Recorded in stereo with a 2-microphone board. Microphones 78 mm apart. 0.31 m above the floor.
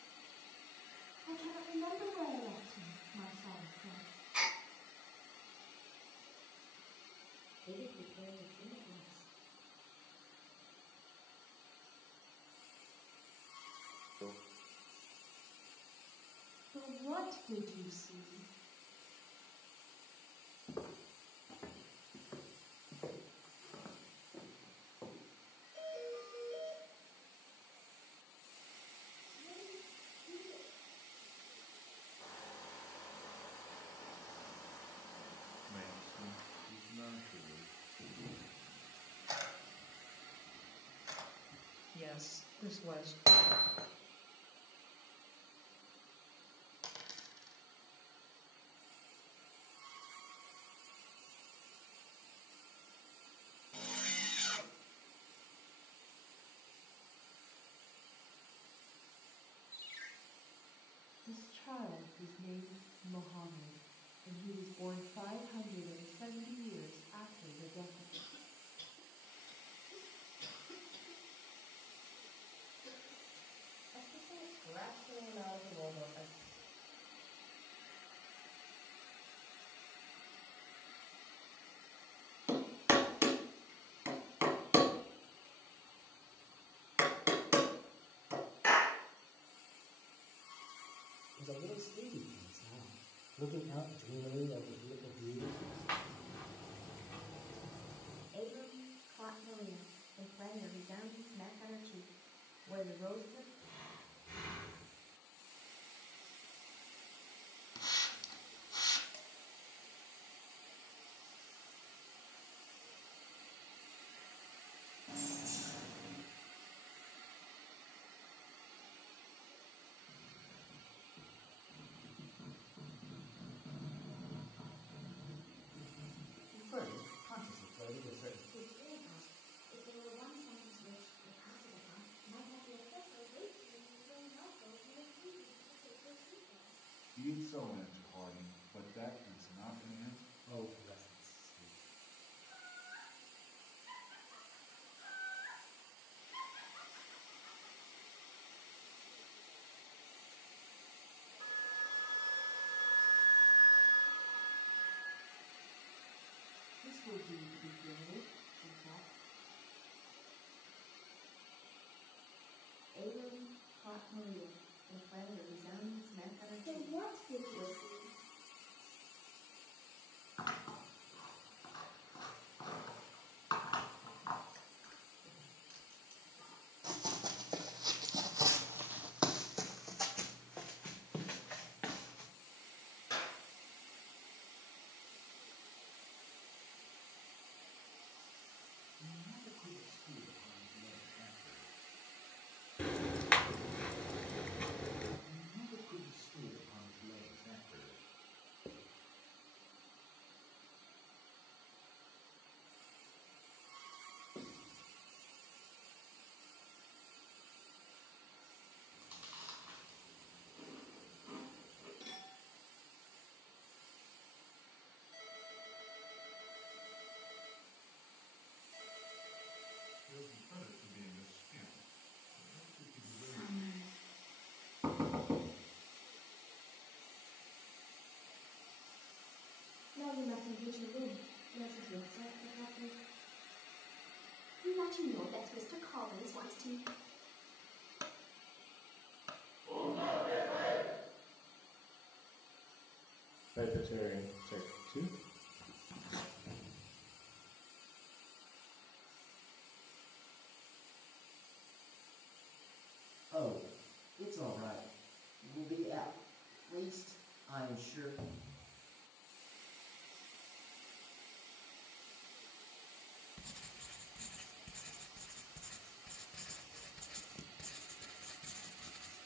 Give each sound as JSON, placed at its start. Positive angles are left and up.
{"t": 1.3, "sound": "a woman speaking", "side_deg": -65, "distance_m": 3.5}
{"t": 4.3, "sound": "a gasp", "side_deg": -15, "distance_m": 1.0}
{"t": 7.7, "sound": "a woman speaking", "side_deg": 55, "distance_m": 4.0}
{"t": 14.2, "sound": "a microwave", "side_deg": -20, "distance_m": 0.7}
{"t": 16.7, "sound": "a woman speaking", "side_deg": -55, "distance_m": 2.0}
{"t": 20.7, "sound": "footsteps", "side_deg": 55, "distance_m": 1.1}
{"t": 25.7, "sound": "a doorbell", "side_deg": -65, "distance_m": 4.0}
{"t": 29.3, "sound": "a child speaking", "side_deg": 45, "distance_m": 5.0}
{"t": 32.2, "sound": "crushing", "side_deg": 45, "distance_m": 1.9}
{"t": 35.7, "sound": "a man speaking", "side_deg": -25, "distance_m": 1.0}
{"t": 38.0, "sound": "a camera shutter", "side_deg": -60, "distance_m": 1.6}
{"t": 41.9, "sound": "a woman speaking", "side_deg": 5, "distance_m": 1.2}
{"t": 43.3, "sound": "hammering", "side_deg": -50, "distance_m": 0.7}
{"t": 46.8, "sound": "a dropped coin", "side_deg": 10, "distance_m": 1.2}
{"t": 53.7, "sound": "a zipper", "side_deg": 10, "distance_m": 0.5}
{"t": 59.7, "sound": "a ringtone", "side_deg": 25, "distance_m": 1.7}
{"t": 61.2, "sound": "a woman speaking", "side_deg": 20, "distance_m": 2.0}
{"t": 68.1, "sound": "a cough", "side_deg": 45, "distance_m": 3.5}
{"t": 73.9, "sound": "a woman speaking", "side_deg": -10, "distance_m": 1.4}
{"t": 76.4, "sound": "a cupboard door", "side_deg": -45, "distance_m": 2.0}
{"t": 82.5, "sound": "hammering", "side_deg": -35, "distance_m": 1.4}
{"t": 88.6, "sound": "a clap", "side_deg": 30, "distance_m": 3.5}
{"t": 91.4, "sound": "a man speaking", "side_deg": 35, "distance_m": 1.1}
{"t": 95.4, "sound": "ticking", "side_deg": 35, "distance_m": 5.0}
{"t": 98.3, "sound": "a woman speaking", "side_deg": -20, "distance_m": 1.6}
{"t": 103.6, "sound": "breathing", "side_deg": 40, "distance_m": 5.5}
{"t": 107.8, "sound": "a hiss", "side_deg": 70, "distance_m": 1.1}
{"t": 109.1, "sound": "dishes clattering", "side_deg": 25, "distance_m": 1.3}
{"t": 115.1, "sound": "keys jangling", "side_deg": -50, "distance_m": 1.5}
{"t": 120.1, "sound": "cutlery clinking", "side_deg": 30, "distance_m": 3.0}
{"t": 126.5, "sound": "a man speaking", "side_deg": 45, "distance_m": 1.7}
{"t": 128.5, "sound": "a woman speaking", "side_deg": 40, "distance_m": 5.5}
{"t": 132.9, "sound": "a woman speaking", "side_deg": 55, "distance_m": 5.0}
{"t": 137.2, "sound": "a man speaking", "side_deg": 40, "distance_m": 1.4}
{"t": 140.5, "sound": "a man speaking", "side_deg": 60, "distance_m": 3.5}
{"t": 142.4, "sound": "laughter", "side_deg": -55, "distance_m": 4.0}
{"t": 145.0, "sound": "laughter", "side_deg": 60, "distance_m": 5.0}
{"t": 151.4, "sound": "a flute", "side_deg": -65, "distance_m": 1.3}
{"t": 156.8, "sound": "a woman speaking", "side_deg": 55, "distance_m": 2.5}
{"t": 162.9, "sound": "a woman speaking", "side_deg": -40, "distance_m": 2.5}
{"t": 166.7, "sound": "a woman speaking", "side_deg": 40, "distance_m": 5.0}
{"t": 170.4, "sound": "scissors", "side_deg": 75, "distance_m": 1.6}
{"t": 174.5, "sound": "crushing", "side_deg": 25, "distance_m": 3.0}
{"t": 176.8, "sound": "running footsteps", "side_deg": -75, "distance_m": 1.2}
{"t": 183.1, "sound": "a clap", "side_deg": 55, "distance_m": 3.0}
{"t": 189.0, "sound": "a man speaking", "side_deg": -60, "distance_m": 3.0}
{"t": 192.8, "sound": "ticking", "side_deg": 10, "distance_m": 0.8}
{"t": 195.3, "sound": "a man speaking", "side_deg": -70, "distance_m": 3.0}
{"t": 198.7, "sound": "writing", "side_deg": 25, "distance_m": 0.8}
{"t": 204.3, "sound": "writing", "side_deg": 50, "distance_m": 4.5}
{"t": 208.9, "sound": "chewing", "side_deg": -30, "distance_m": 3.0}
{"t": 212.0, "sound": "a clink", "side_deg": -70, "distance_m": 4.0}
{"t": 215.1, "sound": "a ringtone", "side_deg": -65, "distance_m": 1.7}
{"t": 220.1, "sound": "a man speaking", "side_deg": 5, "distance_m": 3.5}
{"t": 223.0, "sound": "whispering", "side_deg": 20, "distance_m": 4.0}
{"t": 224.8, "sound": "knocking", "side_deg": -50, "distance_m": 1.6}
{"t": 229.9, "sound": "a woman speaking", "side_deg": 45, "distance_m": 4.5}
{"t": 234.6, "sound": "a woman speaking", "side_deg": -60, "distance_m": 3.0}
{"t": 236.9, "sound": "a clunk", "side_deg": -50, "distance_m": 0.8}
{"t": 239.7, "sound": "a shout", "side_deg": -25, "distance_m": 2.5}
{"t": 243.6, "sound": "tearing paper", "side_deg": 75, "distance_m": 2.5}
{"t": 246.3, "sound": "a whoosh", "side_deg": 0, "distance_m": 1.0}
{"t": 253.3, "sound": "a man speaking", "side_deg": -40, "distance_m": 3.5}
{"t": 258.2, "sound": "a cupboard door", "side_deg": -25, "distance_m": 1.4}
{"t": 263.4, "sound": "writing", "side_deg": 5, "distance_m": 0.5}